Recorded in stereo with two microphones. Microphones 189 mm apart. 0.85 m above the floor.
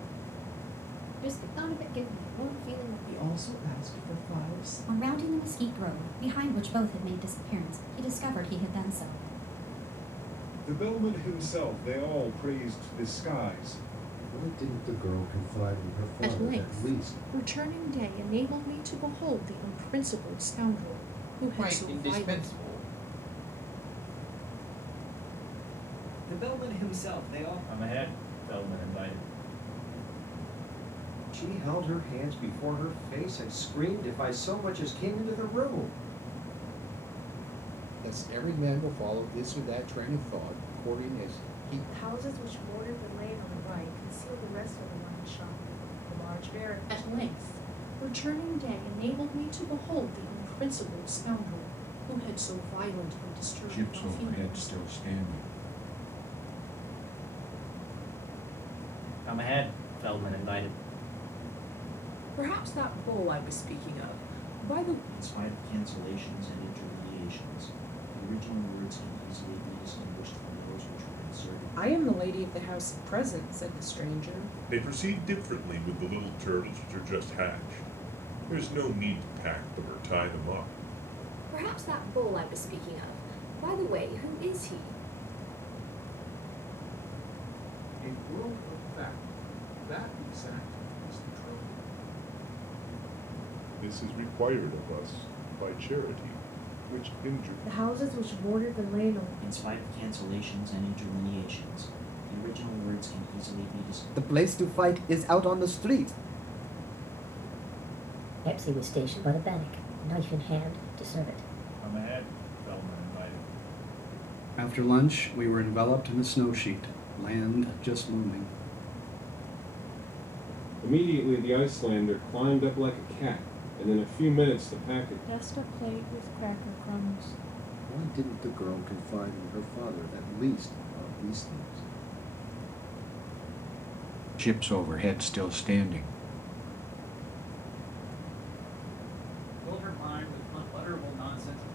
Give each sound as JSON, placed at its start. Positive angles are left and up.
{"t": 1.2, "sound": "a woman speaking", "side_deg": 50, "distance_m": 1.8}
{"t": 3.1, "sound": "a woman speaking", "side_deg": 45, "distance_m": 1.3}
{"t": 4.9, "sound": "a woman speaking", "side_deg": -30, "distance_m": 1.0}
{"t": 10.6, "sound": "a man speaking", "side_deg": 40, "distance_m": 3.5}
{"t": 14.3, "sound": "a man speaking", "side_deg": 50, "distance_m": 3.5}
{"t": 16.2, "sound": "a woman speaking", "side_deg": -55, "distance_m": 0.5}
{"t": 21.6, "sound": "a man speaking", "side_deg": -15, "distance_m": 1.0}
{"t": 26.2, "sound": "a man speaking", "side_deg": 50, "distance_m": 2.5}
{"t": 27.7, "sound": "a man speaking", "side_deg": 30, "distance_m": 2.5}
{"t": 31.3, "sound": "a man speaking", "side_deg": 40, "distance_m": 2.0}
{"t": 38.0, "sound": "a man speaking", "side_deg": -35, "distance_m": 0.6}
{"t": 41.9, "sound": "a woman speaking", "side_deg": 45, "distance_m": 2.5}
{"t": 46.9, "sound": "a woman speaking", "side_deg": 45, "distance_m": 3.0}
{"t": 53.7, "sound": "a man speaking", "side_deg": 35, "distance_m": 1.1}
{"t": 59.3, "sound": "a man speaking", "side_deg": 40, "distance_m": 2.5}
{"t": 62.4, "sound": "a woman speaking", "side_deg": 65, "distance_m": 0.9}
{"t": 65.1, "sound": "a man speaking", "side_deg": 50, "distance_m": 1.1}
{"t": 71.8, "sound": "a woman speaking", "side_deg": 20, "distance_m": 1.1}
{"t": 74.7, "sound": "a man speaking", "side_deg": -60, "distance_m": 0.8}
{"t": 81.5, "sound": "a woman speaking", "side_deg": -60, "distance_m": 0.7}
{"t": 88.0, "sound": "a man speaking", "side_deg": 35, "distance_m": 3.5}
{"t": 93.8, "sound": "a man speaking", "side_deg": -45, "distance_m": 0.5}
{"t": 97.7, "sound": "a woman speaking", "side_deg": -10, "distance_m": 1.0}
{"t": 99.4, "sound": "a man speaking", "side_deg": -35, "distance_m": 0.9}
{"t": 104.2, "sound": "a man speaking", "side_deg": -5, "distance_m": 0.6}
{"t": 108.5, "sound": "a woman speaking", "side_deg": -35, "distance_m": 0.6}
{"t": 111.8, "sound": "a man speaking", "side_deg": -25, "distance_m": 1.0}
{"t": 114.6, "sound": "a man speaking", "side_deg": 60, "distance_m": 0.7}
{"t": 120.8, "sound": "a man speaking", "side_deg": 50, "distance_m": 1.2}
{"t": 125.3, "sound": "a woman speaking", "side_deg": 30, "distance_m": 0.6}
{"t": 127.9, "sound": "a man speaking", "side_deg": 10, "distance_m": 1.0}
{"t": 134.4, "sound": "a man speaking", "side_deg": -5, "distance_m": 0.5}
{"t": 139.6, "sound": "a man speaking", "side_deg": 20, "distance_m": 1.8}